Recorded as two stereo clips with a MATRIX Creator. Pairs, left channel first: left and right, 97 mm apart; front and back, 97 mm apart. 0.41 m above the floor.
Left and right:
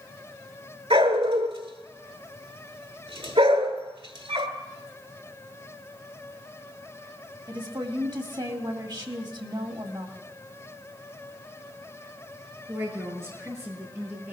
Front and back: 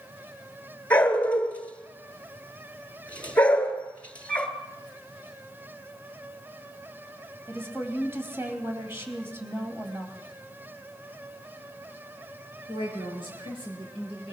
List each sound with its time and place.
0.9 s a dog barking: 75° right, 1.5 m
7.5 s a woman speaking: 120° right, 2.5 m
12.7 s a woman speaking: 150° right, 8.5 m